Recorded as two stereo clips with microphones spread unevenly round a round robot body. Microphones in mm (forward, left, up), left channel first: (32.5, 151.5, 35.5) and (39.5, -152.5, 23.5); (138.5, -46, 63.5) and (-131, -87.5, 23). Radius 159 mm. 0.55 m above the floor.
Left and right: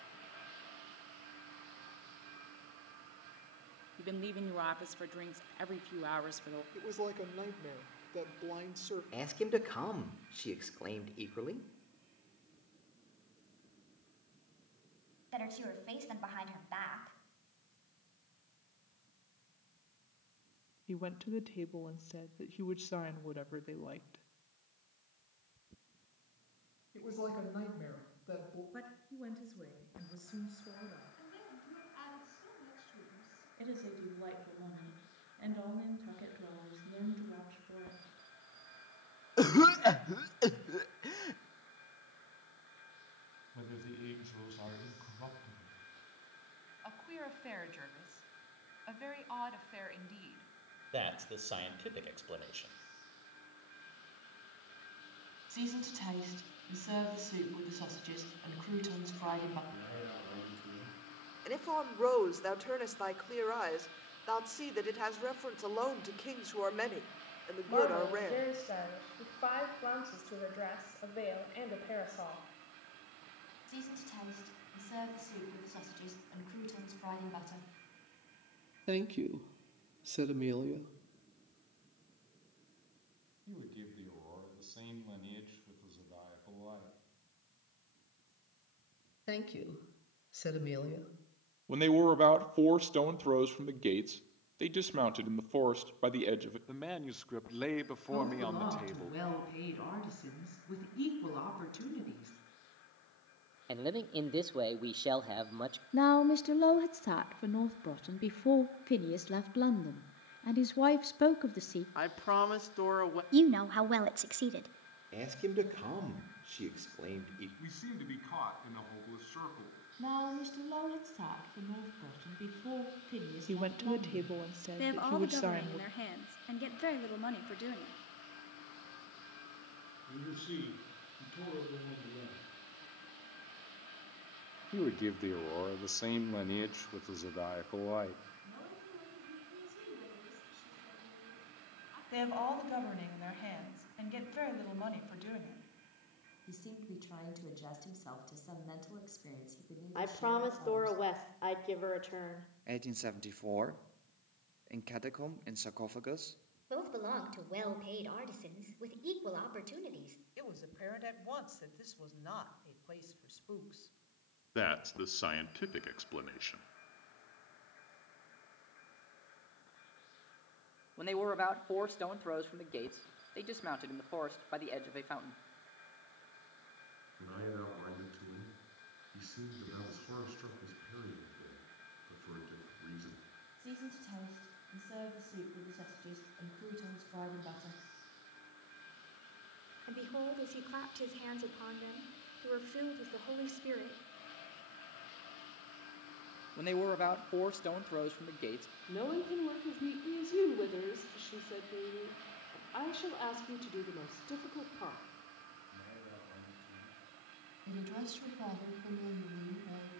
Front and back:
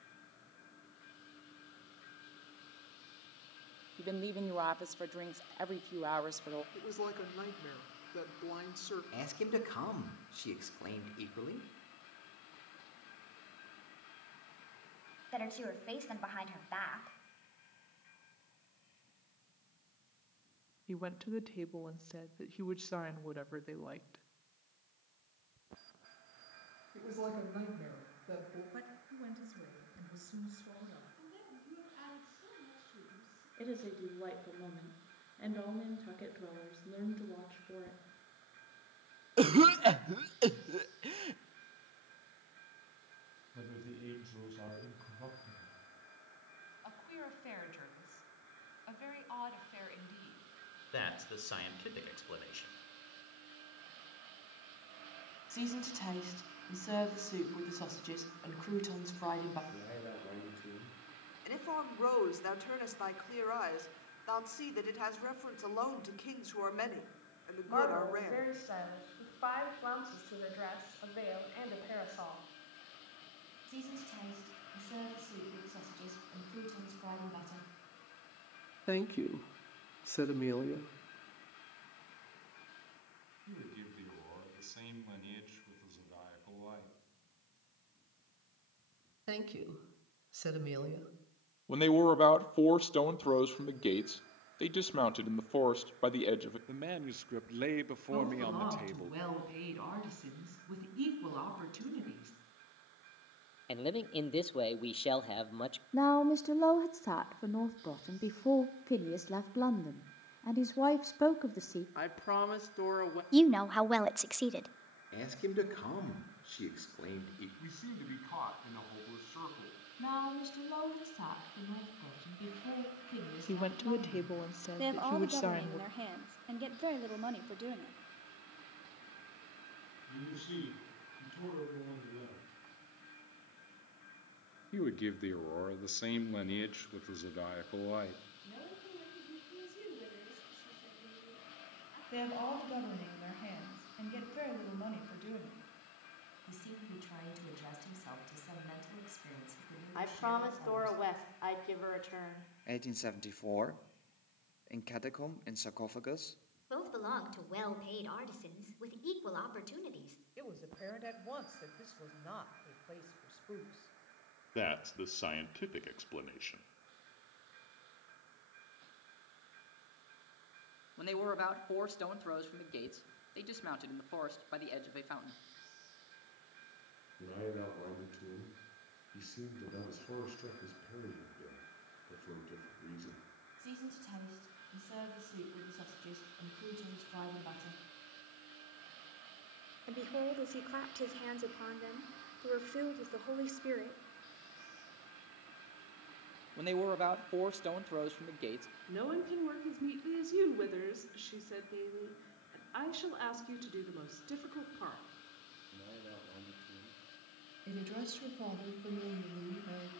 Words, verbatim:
You've been leaving your office for drinks every few hours for the... It was like a nightmare, that blind circle. Ask him to come, she exclaimed eagerly. Better to her face than behind her back. He went to the table and said that he would sign whatever they liked. It was like a nightmare, that book. But he went his way and was soon swallowed. It is a delightful moment, and all Nantucket dwellers learn to watch for it. Whether the angels are incorruptible. A queer affair, Jervis. A very odd affair indeed. That's the scientific explanation. Season to taste, and serve the soup with the sausages and croutons fried in butter. Lay it out right between. And if on Rose thou turnest thy clear eyes, thou'lt see that it has reference alone to kings who are many, and the good Marble, are rare. Very stylish, with five flounces to her dress, a veil, and a parasol. Season to taste, and serve the soup with sausages and croutons fried in butter. Thank you, said Amelia. He would give the Aurora the same lineage with the zodiacal light. Thank you, said Amelia. When they were about four stone throws from the gates, they dismounted in the forest by the edge of it. The manuscript lay before Both me on the table. To well-paid artisans with equal opportunities. And living in this way, we shall have much... Now Mister Lowe had started for North Broughton before Phineas left London, and his wife spoke of the sea. I promised Dora... We- you know how well it succeeded. Ask him to come, she exclaimed. We seem to be caught in a hopeless circle. Now Mister Lowe had started for North Broughton before Phineas... He went to the table and said that he would sign... They have all the governing in their hands, and get very little money for doing it. You will see, he tore everyone away. He would give the Aurora the same lineage with the zodiacal light. No one can look as beautifully as you, Withers, she said wearily. They have all the governing in their hands, and get very little money for doing it. He seemed to be trying to adjust himself to some mental experience that began to I promised Dora West I'd give her a turn. eighteen seventy-four. In Catacomb in Sarcophagus. Both belong to well-paid artisans with equal opportunities. It was apparent at once that this was not a place for spooks. That's the scientific explanation. When they were about four stone throws from the gates, they dismounted in the forest by the edge of a fountain. When I had outlined it to him, he seemed about as horror struck as Perry had been, but for a different reason. Season to taste, and serve the soup with the sausages and croutons fried in butter. And behold, as he clapped his hands upon them, they were filled with the Holy Spirit. When they were about four stone throws from the gates... No one can work as neatly as you, Withers, she said gaily. I shall ask you to do the most difficult part. It addressed her father familiarly as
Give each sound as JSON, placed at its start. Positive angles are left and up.
{"t": 4.0, "sound": "a woman speaking", "azimuth_deg": -110, "distance_m": 1.0}
{"t": 6.7, "sound": "a woman speaking", "azimuth_deg": -25, "distance_m": 1.5}
{"t": 9.1, "sound": "a man speaking", "azimuth_deg": 5, "distance_m": 1.6}
{"t": 15.3, "sound": "a woman speaking", "azimuth_deg": -75, "distance_m": 4.0}
{"t": 20.9, "sound": "a woman speaking", "azimuth_deg": 115, "distance_m": 0.8}
{"t": 26.9, "sound": "a woman speaking", "azimuth_deg": 140, "distance_m": 3.5}
{"t": 28.7, "sound": "a woman speaking", "azimuth_deg": 180, "distance_m": 7.0}
{"t": 31.2, "sound": "a woman speaking", "azimuth_deg": 125, "distance_m": 7.5}
{"t": 33.6, "sound": "a woman speaking", "azimuth_deg": -75, "distance_m": 7.5}
{"t": 39.4, "sound": "a cough", "azimuth_deg": 160, "distance_m": 0.7}
{"t": 43.5, "sound": "a man speaking", "azimuth_deg": 115, "distance_m": 4.0}
{"t": 46.8, "sound": "a woman speaking", "azimuth_deg": 0, "distance_m": 3.5}
{"t": 50.9, "sound": "a man speaking", "azimuth_deg": -20, "distance_m": 3.5}
{"t": 55.5, "sound": "a woman speaking", "azimuth_deg": -75, "distance_m": 5.5}
{"t": 59.7, "sound": "a man speaking", "azimuth_deg": -50, "distance_m": 10.0}
{"t": 61.5, "sound": "a woman speaking", "azimuth_deg": 0, "distance_m": 1.9}
{"t": 67.7, "sound": "a woman speaking", "azimuth_deg": 25, "distance_m": 3.0}
{"t": 73.7, "sound": "a woman speaking", "azimuth_deg": 120, "distance_m": 4.5}
{"t": 78.9, "sound": "a woman speaking", "azimuth_deg": -80, "distance_m": 1.2}
{"t": 83.5, "sound": "a man speaking", "azimuth_deg": -165, "distance_m": 4.0}
{"t": 89.3, "sound": "a woman speaking", "azimuth_deg": 150, "distance_m": 2.5}
{"t": 91.7, "sound": "a man speaking", "azimuth_deg": -55, "distance_m": 1.0}
{"t": 96.7, "sound": "a man speaking", "azimuth_deg": -175, "distance_m": 0.8}
{"t": 98.1, "sound": "a woman speaking", "azimuth_deg": 150, "distance_m": 7.0}
{"t": 103.7, "sound": "a man speaking", "azimuth_deg": -50, "distance_m": 0.8}
{"t": 105.9, "sound": "a woman speaking", "azimuth_deg": 95, "distance_m": 0.9}
{"t": 112.0, "sound": "a woman speaking", "azimuth_deg": 60, "distance_m": 1.1}
{"t": 113.3, "sound": "a woman speaking", "azimuth_deg": -90, "distance_m": 0.7}
{"t": 115.1, "sound": "a man speaking", "azimuth_deg": -30, "distance_m": 1.9}
{"t": 117.6, "sound": "a man speaking", "azimuth_deg": 45, "distance_m": 4.0}
{"t": 120.0, "sound": "a woman speaking", "azimuth_deg": -20, "distance_m": 4.0}
{"t": 123.5, "sound": "a woman speaking", "azimuth_deg": -50, "distance_m": 1.1}
{"t": 124.8, "sound": "a woman speaking", "azimuth_deg": 135, "distance_m": 1.3}
{"t": 130.1, "sound": "a man speaking", "azimuth_deg": 25, "distance_m": 10.0}
{"t": 134.7, "sound": "a man speaking", "azimuth_deg": 15, "distance_m": 1.1}
{"t": 138.4, "sound": "a woman speaking", "azimuth_deg": -50, "distance_m": 6.0}
{"t": 142.1, "sound": "a woman speaking", "azimuth_deg": 75, "distance_m": 4.5}
{"t": 146.5, "sound": "a woman speaking", "azimuth_deg": 15, "distance_m": 5.5}
{"t": 149.9, "sound": "a woman speaking", "azimuth_deg": 20, "distance_m": 1.5}
{"t": 152.7, "sound": "a man speaking", "azimuth_deg": -45, "distance_m": 0.9}
{"t": 156.7, "sound": "a woman speaking", "azimuth_deg": -30, "distance_m": 3.0}
{"t": 160.4, "sound": "a woman speaking", "azimuth_deg": 100, "distance_m": 2.0}
{"t": 164.6, "sound": "a man speaking", "azimuth_deg": 70, "distance_m": 1.2}
{"t": 171.0, "sound": "a man speaking", "azimuth_deg": 5, "distance_m": 1.4}
{"t": 177.2, "sound": "a man speaking", "azimuth_deg": -50, "distance_m": 8.5}
{"t": 183.6, "sound": "a woman speaking", "azimuth_deg": -165, "distance_m": 4.5}
{"t": 189.9, "sound": "a woman speaking", "azimuth_deg": -135, "distance_m": 1.7}
{"t": 196.6, "sound": "a man speaking", "azimuth_deg": 145, "distance_m": 0.8}
{"t": 198.9, "sound": "a woman speaking", "azimuth_deg": 165, "distance_m": 1.9}
{"t": 205.7, "sound": "a man speaking", "azimuth_deg": -105, "distance_m": 6.5}
{"t": 207.7, "sound": "a woman speaking", "azimuth_deg": -115, "distance_m": 3.5}